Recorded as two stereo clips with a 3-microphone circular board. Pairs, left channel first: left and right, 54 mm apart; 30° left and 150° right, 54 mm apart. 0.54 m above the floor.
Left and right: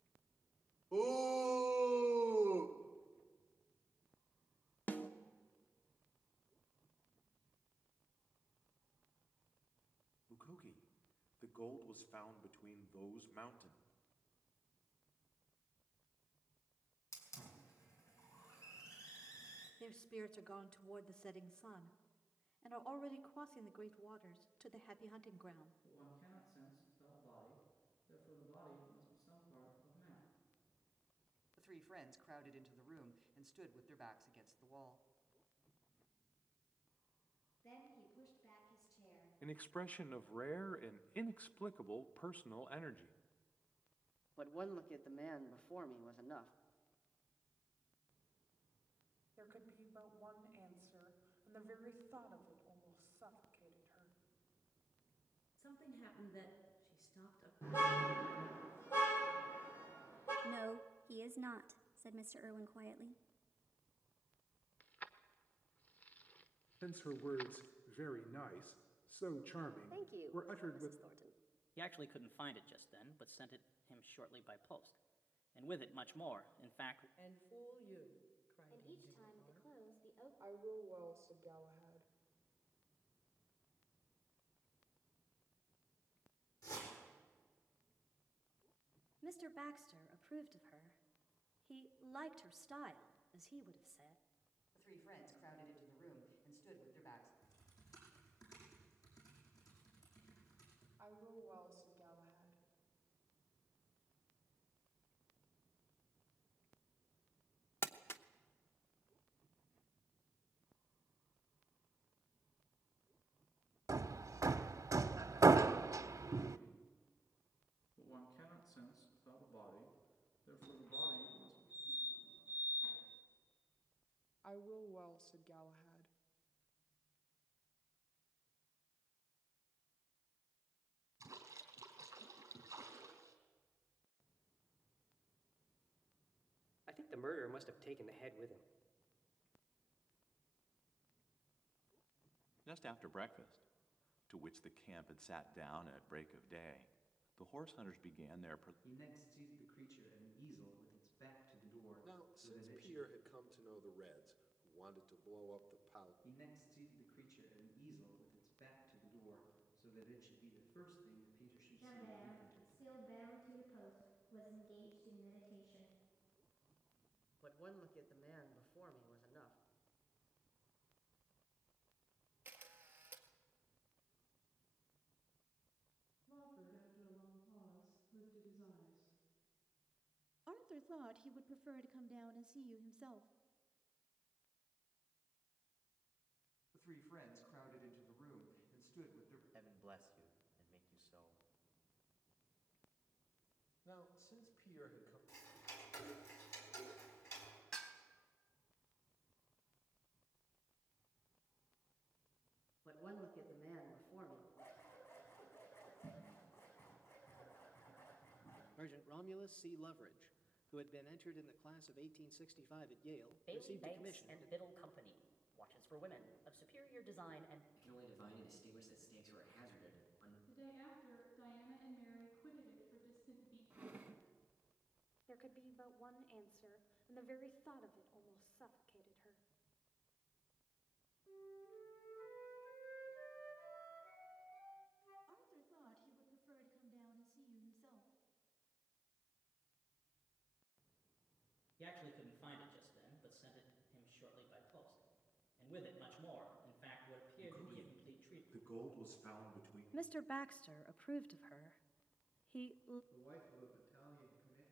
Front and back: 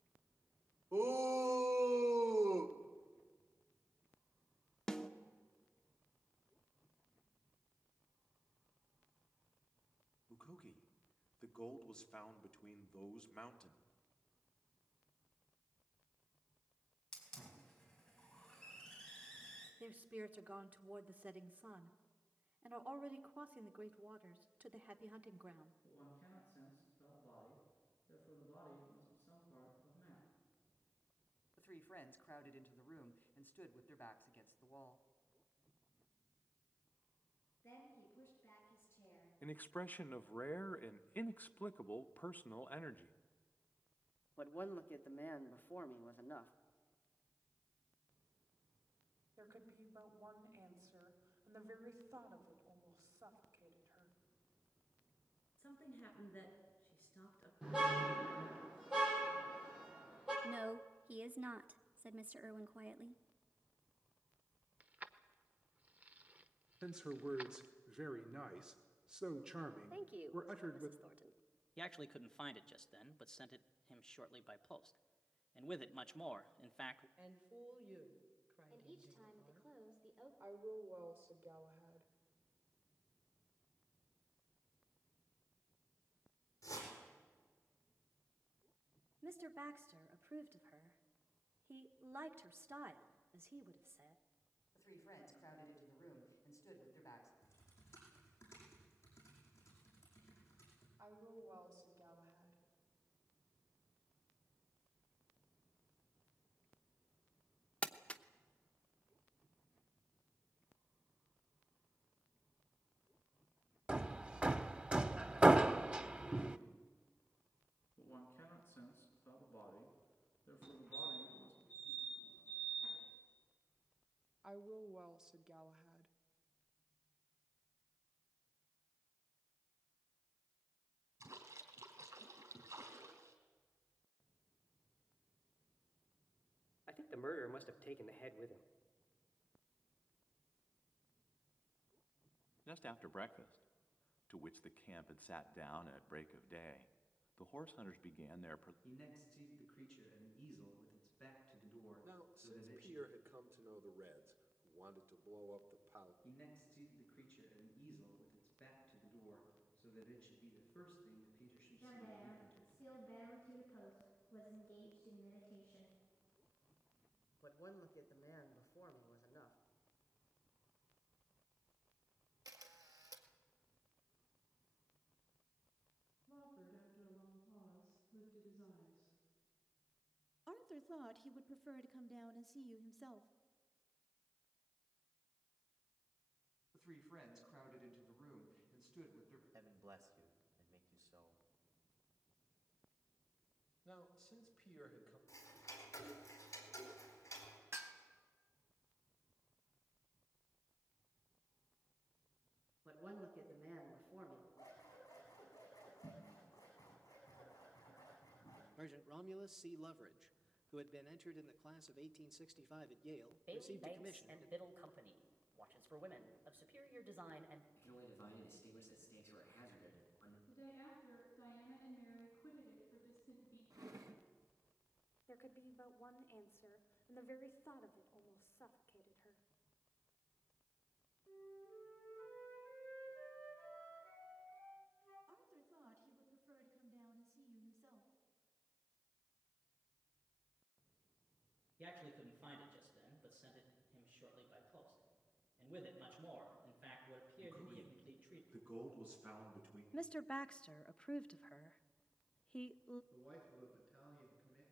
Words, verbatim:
Ooh! Mukoki, the gold was found between those mountains. Their spirits are gone toward the setting sun, and are already crossing the great waters to the happy hunting ground. One cannot sense without body, therefore the body must be some part of man. The three friends crowded into the room and stood with their backs against the wall. Then he pushed back his chair. An expression of rare and inexplicable personal energy. But one look at the man before me was enough. There could be but one answer, and the very thought of it almost suffocated her. Something happened that she stopped up. No, he is not, said Mister Irwin quietly. Since her words, very nice, so charming, Thank you, were uttered Missus with... Thornton. He actually couldn't find it just then, but sent it him shortly by post. And with it, much more. In fact... And fool you, cried And each time at the close, the oath... I will well, said Galahad. Mister Baxter approved of her. He liked her style, as he would have said. The three friends crowded into the room and stood with their backs. I will well, said Galahad. But one cannot sense without a body, therefore the body must be... I will well, said Galahad. I think the murderer must have taken the head with him. Just after breakfast, to which the camp had sat down at break of day, the horse hunters began their... He next seated the creature at an easel with its back to the door. Now, so since Peter had come to know the Reds, who wanted to blow up the pout... He next seated the creature at an easel with its back to the door, so that it should be the first thing that Peter should see. Javert, still bound to the post, was engaged in meditation. But one look at the man before me was enough. Robert, after a long pause, lifted his eyes. Arthur thought he would prefer to come down and see you himself. The three friends crowded into the room and stood with their... Heaven bless you and make you so. Now, since Peter had come... But one look at the man before me... Sergeant Romulus C. Loveridge, who had been entered in the class of eighteen sixty-five at Yale, Bailey received Banks a commission... and Biddle Company, watches for women, of superior design and... I can only divine and distinguish that stakes were hazarded on... The day after, Diana and Mary quitted it for distant beach. There could be but one answer, and the very thought of it almost suffocated her. Arthur thought he would prefer to come down and see you himself. He actually couldn't find it just then, but sent it him shortly by post. And with it, much more. In fact, what appeared to be a complete treatment. The gold was found between... Mister Baxter approved of her. He... The wife of a battalion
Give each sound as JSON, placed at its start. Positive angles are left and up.
{"t": 0.9, "sound": "a shout", "azimuth_deg": 175, "distance_m": 1.6}
{"t": 4.9, "sound": "a snare drum", "azimuth_deg": 105, "distance_m": 1.2}
{"t": 10.3, "sound": "a man speaking", "azimuth_deg": 95, "distance_m": 1.3}
{"t": 17.1, "sound": "a hiss", "azimuth_deg": 110, "distance_m": 4.5}
{"t": 19.8, "sound": "a woman speaking", "azimuth_deg": 160, "distance_m": 1.4}
{"t": 25.8, "sound": "a man speaking", "azimuth_deg": 90, "distance_m": 7.5}
{"t": 31.6, "sound": "a woman speaking", "azimuth_deg": -10, "distance_m": 1.3}
{"t": 37.6, "sound": "a woman speaking", "azimuth_deg": 85, "distance_m": 10.0}
{"t": 39.4, "sound": "a man speaking", "azimuth_deg": 50, "distance_m": 0.7}
{"t": 44.4, "sound": "a man speaking", "azimuth_deg": 35, "distance_m": 1.0}
{"t": 49.4, "sound": "a woman speaking", "azimuth_deg": -145, "distance_m": 3.0}
{"t": 55.6, "sound": "a woman speaking", "azimuth_deg": 95, "distance_m": 6.5}
{"t": 57.6, "sound": "a car horn", "azimuth_deg": 130, "distance_m": 9.0}
{"t": 60.4, "sound": "a woman speaking", "azimuth_deg": -100, "distance_m": 0.8}
{"t": 64.8, "sound": "keys jangling", "azimuth_deg": 150, "distance_m": 0.7}
{"t": 66.8, "sound": "a man speaking", "azimuth_deg": 140, "distance_m": 1.2}
{"t": 69.9, "sound": "a woman speaking", "azimuth_deg": -95, "distance_m": 1.0}
{"t": 71.8, "sound": "a man speaking", "azimuth_deg": 100, "distance_m": 0.7}
{"t": 77.2, "sound": "a woman speaking", "azimuth_deg": 140, "distance_m": 2.5}
{"t": 78.7, "sound": "a woman speaking", "azimuth_deg": 140, "distance_m": 1.7}
{"t": 80.4, "sound": "a woman speaking", "azimuth_deg": -110, "distance_m": 1.4}
{"t": 86.6, "sound": "a whoosh", "azimuth_deg": 60, "distance_m": 6.0}
{"t": 89.2, "sound": "a woman speaking", "azimuth_deg": -175, "distance_m": 1.0}
{"t": 94.8, "sound": "a woman speaking", "azimuth_deg": 60, "distance_m": 4.5}
{"t": 97.4, "sound": "typing on a keyboard", "azimuth_deg": 75, "distance_m": 8.5}
{"t": 101.0, "sound": "a woman speaking", "azimuth_deg": -145, "distance_m": 3.5}
{"t": 107.8, "sound": "crumpling", "azimuth_deg": 90, "distance_m": 0.8}
{"t": 113.9, "sound": "hammering", "azimuth_deg": -80, "distance_m": 0.8}
{"t": 118.0, "sound": "a man speaking", "azimuth_deg": 85, "distance_m": 5.0}
{"t": 120.6, "sound": "a fire alarm", "azimuth_deg": 145, "distance_m": 8.0}
{"t": 124.4, "sound": "a woman speaking", "azimuth_deg": 145, "distance_m": 0.6}
{"t": 131.2, "sound": "a splash", "azimuth_deg": -120, "distance_m": 3.0}
{"t": 136.9, "sound": "a man speaking", "azimuth_deg": 10, "distance_m": 1.2}
{"t": 142.7, "sound": "a man speaking", "azimuth_deg": 30, "distance_m": 0.7}
{"t": 148.8, "sound": "a man speaking", "azimuth_deg": 110, "distance_m": 7.5}
{"t": 152.0, "sound": "a man speaking", "azimuth_deg": 180, "distance_m": 1.6}
{"t": 156.2, "sound": "a man speaking", "azimuth_deg": 100, "distance_m": 8.0}
{"t": 161.7, "sound": "a woman speaking", "azimuth_deg": 100, "distance_m": 7.5}
{"t": 167.4, "sound": "a man speaking", "azimuth_deg": 25, "distance_m": 2.0}
{"t": 172.4, "sound": "a camera shutter", "azimuth_deg": -145, "distance_m": 2.0}
{"t": 176.3, "sound": "a woman speaking", "azimuth_deg": 105, "distance_m": 7.0}
{"t": 180.5, "sound": "a woman speaking", "azimuth_deg": -55, "distance_m": 1.0}
{"t": 186.7, "sound": "a woman speaking", "azimuth_deg": 130, "distance_m": 5.5}
{"t": 189.5, "sound": "a man speaking", "azimuth_deg": -160, "distance_m": 2.5}
{"t": 193.8, "sound": "a man speaking", "azimuth_deg": 115, "distance_m": 3.5}
{"t": 195.3, "sound": "ticking", "azimuth_deg": 60, "distance_m": 4.0}
{"t": 197.7, "sound": "dishes clattering", "azimuth_deg": 165, "distance_m": 3.0}
{"t": 202.8, "sound": "a man speaking", "azimuth_deg": 150, "distance_m": 6.5}
{"t": 204.6, "sound": "scissors", "azimuth_deg": 50, "distance_m": 7.5}
{"t": 208.8, "sound": "a man speaking", "azimuth_deg": 135, "distance_m": 0.7}
{"t": 213.5, "sound": "a woman speaking", "azimuth_deg": 155, "distance_m": 2.5}
{"t": 217.8, "sound": "a man speaking", "azimuth_deg": 80, "distance_m": 7.0}
{"t": 220.5, "sound": "a woman speaking", "azimuth_deg": 75, "distance_m": 7.0}
{"t": 223.7, "sound": "a drawer", "azimuth_deg": -160, "distance_m": 2.0}
{"t": 225.3, "sound": "a woman speaking", "azimuth_deg": 30, "distance_m": 1.5}
{"t": 231.3, "sound": "a flute", "azimuth_deg": 95, "distance_m": 5.5}
{"t": 235.3, "sound": "a woman speaking", "azimuth_deg": 170, "distance_m": 4.5}
{"t": 241.8, "sound": "a man speaking", "azimuth_deg": 150, "distance_m": 9.0}
{"t": 247.4, "sound": "a man speaking", "azimuth_deg": 145, "distance_m": 8.0}
{"t": 249.9, "sound": "a woman speaking", "azimuth_deg": 70, "distance_m": 0.6}
{"t": 253.1, "sound": "a man speaking", "azimuth_deg": 130, "distance_m": 7.0}